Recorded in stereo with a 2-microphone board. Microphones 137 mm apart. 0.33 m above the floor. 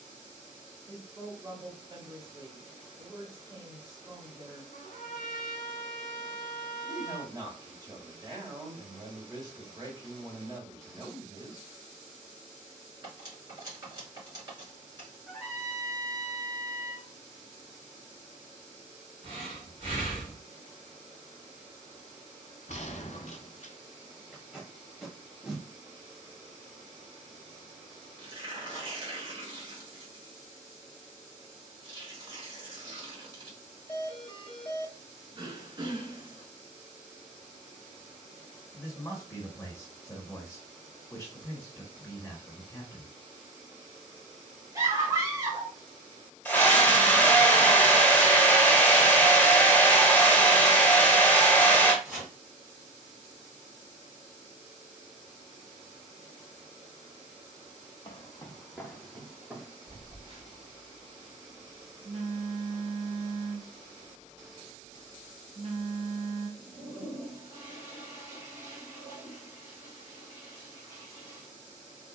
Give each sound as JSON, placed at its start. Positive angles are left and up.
{"t": 0.9, "sound": "a woman speaking", "side_deg": -25, "distance_m": 1.6}
{"t": 4.7, "sound": "a trumpet", "side_deg": 80, "distance_m": 0.7}
{"t": 6.8, "sound": "a woman speaking", "side_deg": -30, "distance_m": 1.6}
{"t": 13.0, "sound": "cutlery clinking", "side_deg": -30, "distance_m": 2.5}
{"t": 15.3, "sound": "a trumpet", "side_deg": 0, "distance_m": 2.0}
{"t": 19.2, "sound": "breathing", "side_deg": -45, "distance_m": 2.5}
{"t": 22.7, "sound": "a gunshot", "side_deg": 60, "distance_m": 0.5}
{"t": 24.3, "sound": "tape being pulled", "side_deg": -5, "distance_m": 1.1}
{"t": 28.2, "sound": "tearing paper", "side_deg": -35, "distance_m": 1.5}
{"t": 33.9, "sound": "a doorbell", "side_deg": 15, "distance_m": 1.5}
{"t": 35.4, "sound": "throat clearing", "side_deg": -35, "distance_m": 0.8}
{"t": 38.7, "sound": "a man speaking", "side_deg": 20, "distance_m": 1.4}
{"t": 44.8, "sound": "a scream", "side_deg": -20, "distance_m": 0.9}
{"t": 46.5, "sound": "a scream", "side_deg": 15, "distance_m": 1.1}
{"t": 52.0, "sound": "chopping", "side_deg": -15, "distance_m": 2.5}
{"t": 58.0, "sound": "footsteps", "side_deg": 35, "distance_m": 0.8}
{"t": 59.9, "sound": "a phone buzzing", "side_deg": -45, "distance_m": 2.5}
{"t": 66.6, "sound": "a toilet flushing", "side_deg": -20, "distance_m": 1.7}